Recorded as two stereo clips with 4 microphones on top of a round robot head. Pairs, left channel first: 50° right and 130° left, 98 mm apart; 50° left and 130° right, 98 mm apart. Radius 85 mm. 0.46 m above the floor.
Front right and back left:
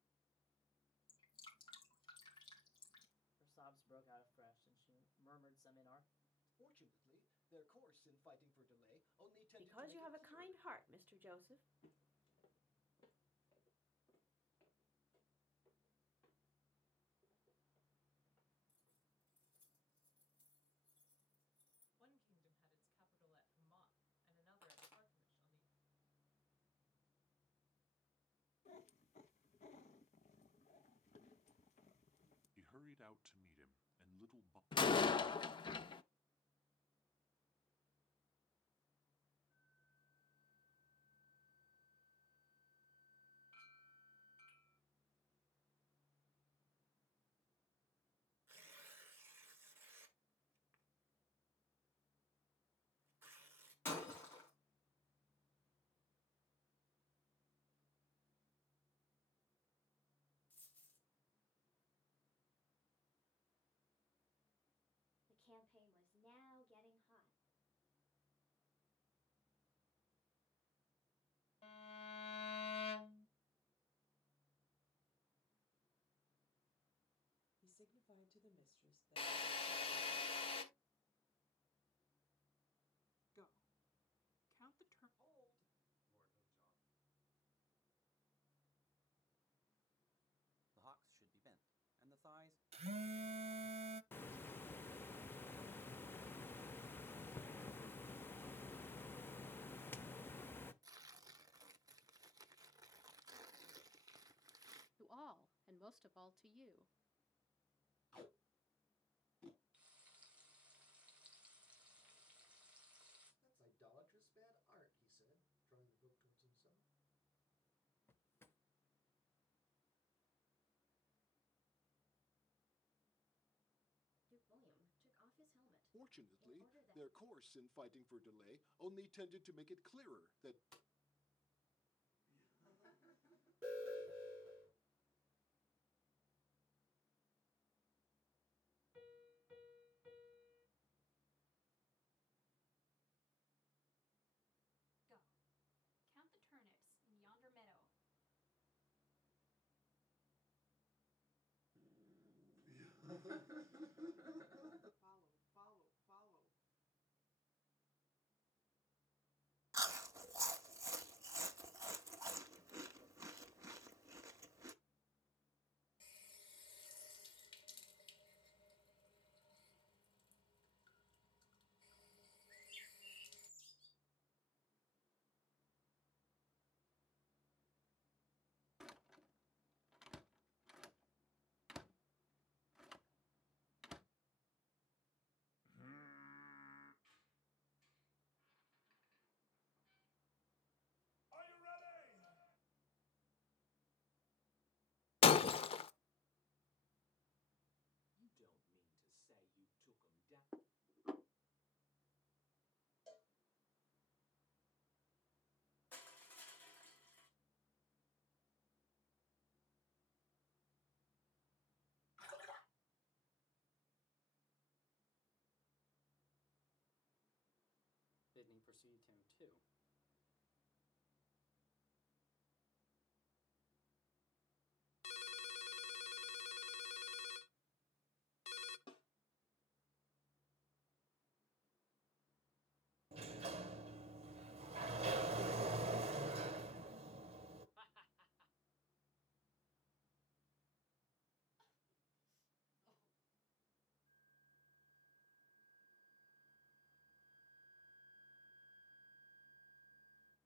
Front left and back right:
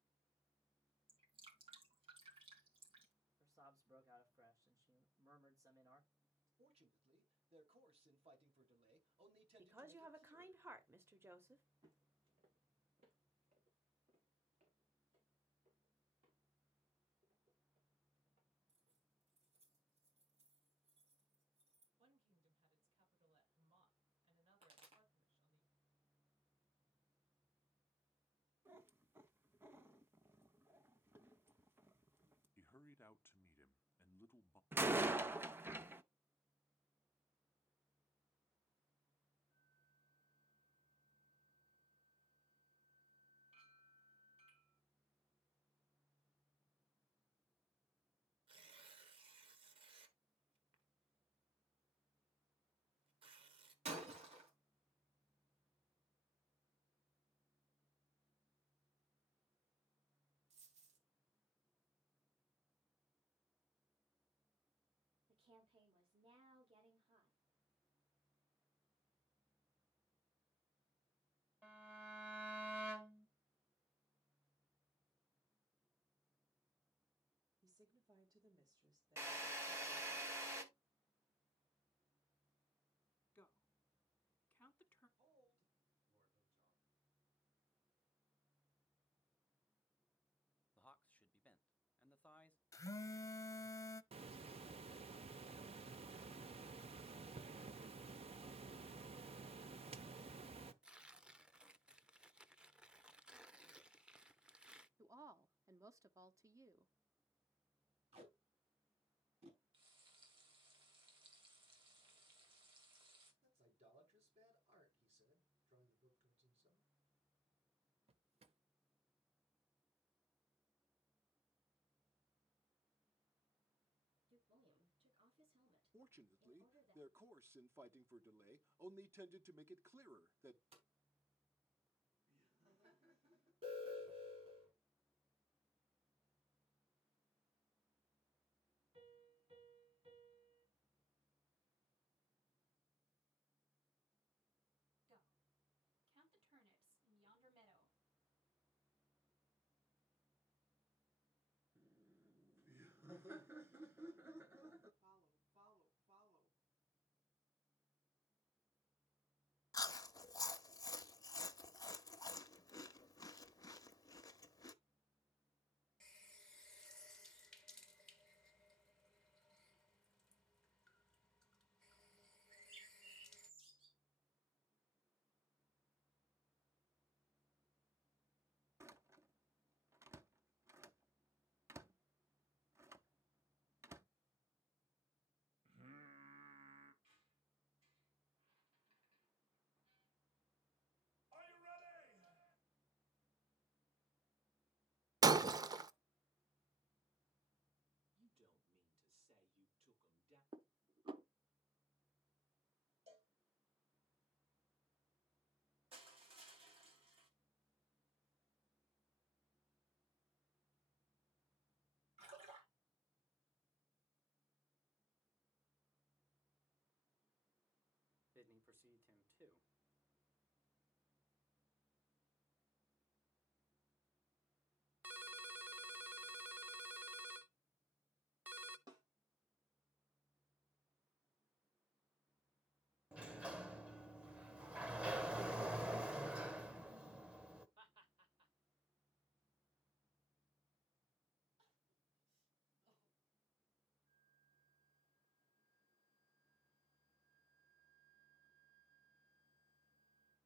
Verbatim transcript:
Her sobs broke out afresh, and she murmured some inarticulate. Fortunately, their course in fighting for delay only tended Because to you have a kind heart, Mister Joseph. One kingdom had its capital at Hamath, and another at Carthage on the... He hurried out to meet him, and little Bob... The campaign was now getting hot. He signified to the mistress that... Go. Count the turn... Hold, Lord Huzzah. The hocks should be bent, and the thighs... To all, and most of all to you. That's idolatrous bad art, he said, trying to look towards himself. Duke William took off his helmet. Fortunately, their course in fighting for delay only tended to make it clearer that... Go. Count the turnips in yonder meadow. Follow, follow, follow. You don't mean to say you took them down. Bidney perceived him too.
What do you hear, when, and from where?
1.1 s dripping: 95° right, 3 m
3.4 s a man speaking: 80° right, 1.8 m
6.6 s a man speaking: 130° right, 3 m
9.6 s a woman speaking: 175° right, 1.2 m
11.8 s footsteps: 75° right, 1.6 m; by 19.6 s 135° right, 10 m
18.7 s keys jangling: 130° right, 5.5 m
22.0 s a woman speaking: 140° right, 5.5 m
24.6 s a pop: 160° right, 7 m
28.6 s a cat meowing: 55° right, 0.6 m
32.6 s a man speaking: 60° left, 0.7 m
34.7 s a door slam: 65° right, 0.8 m
39.5 s a flute: 145° right, 8.5 m
43.5 s a clink: 120° right, 4 m
48.5 s tearing paper: 165° right, 1.3 m
53.9 s breaking glass: 120° right, 4 m
60.5 s a dropped coin: 130° right, 2 m
65.3 s a woman speaking: 130° right, 1.9 m
71.6 s a violin: 55° right, 2.5 m
77.6 s a woman speaking: 80° right, 3.5 m
79.2 s a drill: 65° right, 2.5 m
83.3 s a woman speaking: 15° right, 1.7 m
85.2 s a man speaking: 135° right, 7 m
90.8 s a man speaking: 120° left, 0.9 m
92.7 s a phone buzzing: 115° left, 0.6 m
94.1 s a hiss: 120° right, 0.9 m
100.8 s tearing paper: 155° left, 0.7 m
105.0 s a woman speaking: 150° right, 0.8 m
108.1 s tape being pulled: 135° right, 4.5 m
109.7 s frying: 155° right, 2.5 m
113.4 s a man speaking: 125° right, 6.5 m
118.1 s a drawer: 120° right, 1.0 m
124.3 s a woman speaking: 150° right, 8 m
125.9 s a man speaking: 135° right, 1.1 m
130.7 s hammering: 135° right, 4.5 m
132.3 s laughter: 120° right, 3.5 m
133.6 s an alarm: 155° right, 8.5 m
138.9 s a piano: 150° right, 7 m
145.1 s a woman speaking: 150° right, 5 m
151.8 s laughter: straight behind, 1.8 m
155.0 s a woman speaking: 125° right, 5 m
159.7 s chewing: 85° left, 0.8 m
166.0 s a running tap: 30° right, 1.3 m
172.5 s a bird: 130° right, 2.5 m
178.8 s a door slam: 150° right, 0.7 m
185.7 s singing: 100° right, 0.9 m
187.0 s a squeak: 140° right, 5 m
191.3 s a shout: 105° right, 4.5 m
195.2 s breaking glass: 75° right, 0.5 m
198.2 s a man speaking: 115° right, 4.5 m
200.5 s dishes clattering: 150° right, 0.8 m
203.1 s a cowbell: 140° right, 4.5 m
205.9 s crushing: 125° right, 2.5 m
212.2 s a splash: 135° right, 6 m
218.3 s a man speaking: 65° right, 1.7 m
225.0 s a ringtone: 55° right, 0.6 m
228.9 s a snare drum: 80° right, 2.5 m
233.1 s a sliding door: 155° left, 0.6 m
237.8 s laughter: 145° right, 3 m
241.6 s crying: 145° right, 6 m
244.1 s a flute: 95° right, 4 m